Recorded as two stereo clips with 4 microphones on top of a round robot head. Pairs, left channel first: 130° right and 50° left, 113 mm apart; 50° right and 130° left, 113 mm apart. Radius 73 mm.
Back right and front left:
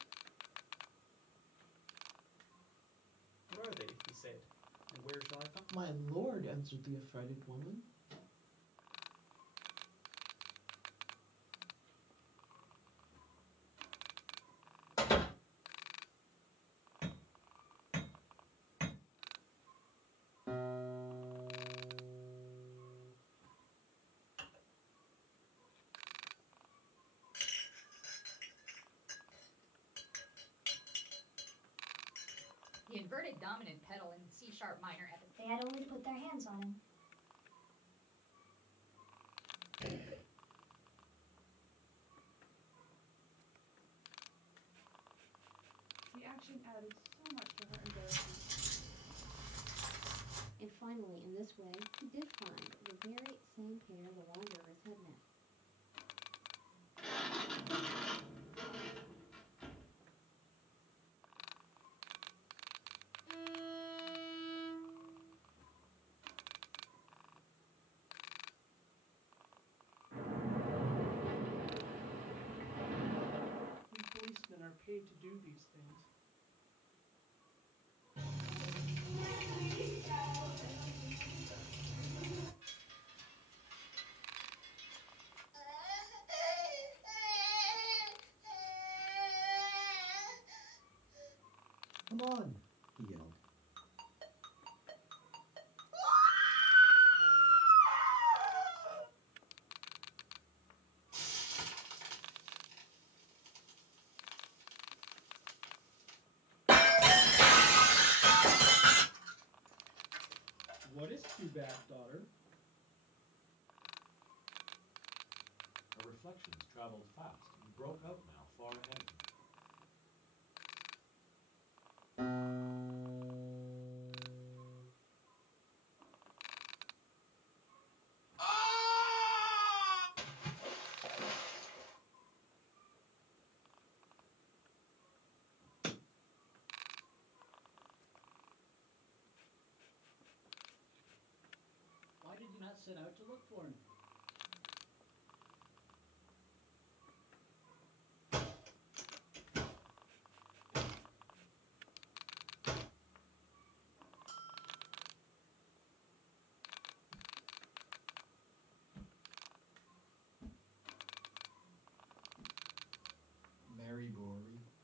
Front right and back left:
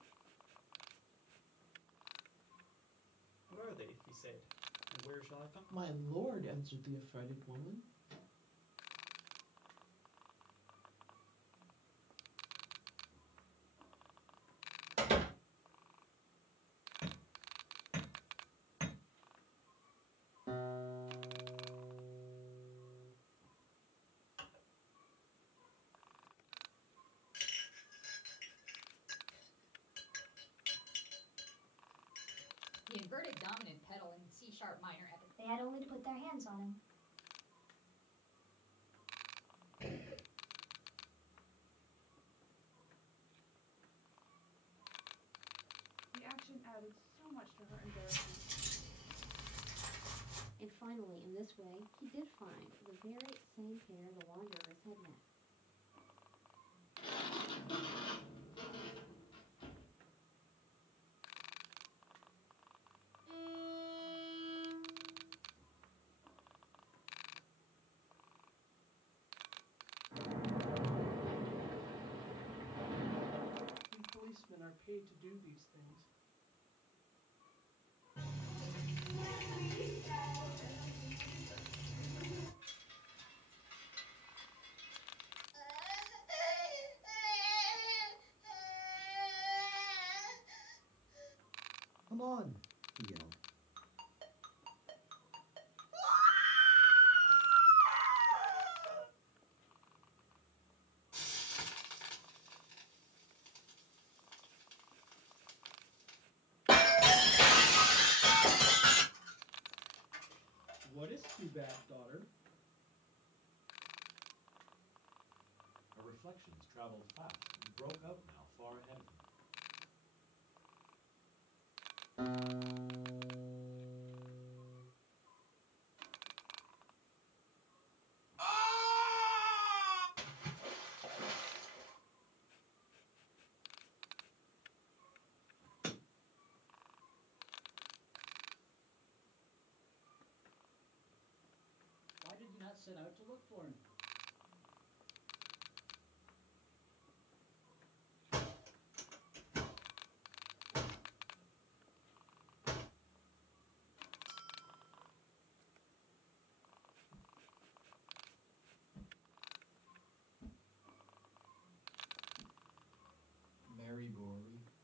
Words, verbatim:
What are they? He said. And where shall I find them? My lord, answered the affrighted woman. The inverted dominant pedal in C-sharp minor at the... They had only to put their hands on him. The action added so much to her embarrassment. And finally, in this way, he did find the very same pair the wanderers had met. Policemen are paid to do these things. Come on, he yelled. What is too bad, daughter? Her reflections traveled fast and broke out now far ahead of him. Why did you not set out to look for him? Mary Bory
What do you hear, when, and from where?
3.5 s a man speaking: 90° right, 0.7 m
5.7 s a woman speaking: 95° left, 0.8 m
8.1 s a microwave: 75° left, 1.2 m
15.0 s a door slam: 165° left, 0.6 m
17.0 s hammering: 75° left, 1.4 m
20.5 s a guitar: 120° left, 0.6 m
24.4 s dishes clattering: 80° left, 1.5 m
27.3 s a clink: 60° right, 0.8 m
32.9 s a woman speaking: 25° right, 0.8 m
35.4 s a woman speaking: 75° left, 1.7 m
39.8 s a gunshot: 20° left, 1.3 m
46.1 s a woman speaking: 25° left, 1.6 m
47.7 s keys jangling: 85° left, 1.0 m
50.6 s a woman speaking: 50° left, 0.8 m
57.0 s a sliding door: 50° right, 0.6 m
63.3 s a violin: straight behind, 0.6 m
70.1 s a splash: 75° left, 0.7 m
73.9 s a woman speaking: 80° left, 1.0 m
78.2 s a running tap: 20° left, 1.1 m
82.6 s a chime: 65° left, 1.6 m
85.5 s a baby crying: 30° left, 1.5 m
92.1 s a man speaking: 70° left, 0.8 m
93.8 s a ringtone: 95° left, 0.6 m
95.9 s a scream: 105° left, 0.8 m
101.1 s frying: 30° left, 1.6 m
106.7 s breaking glass: 35° left, 1.6 m
109.1 s a dropped coin: 15° left, 1.5 m
110.8 s a woman speaking: 80° left, 1.7 m
116.0 s a man speaking: straight behind, 1.0 m
122.2 s a guitar: 80° left, 1.4 m
128.4 s a scream: 165° right, 0.9 m
130.2 s a splash: 170° right, 1.1 m
135.8 s breaking glass: 70° left, 0.7 m
142.2 s a man speaking: 45° left, 1.2 m
148.3 s a door slam: 65° left, 1.0 m
154.3 s a bell: 80° left, 0.5 m
157.1 s a whoosh: 40° right, 0.7 m
163.7 s a man speaking: 95° left, 1.0 m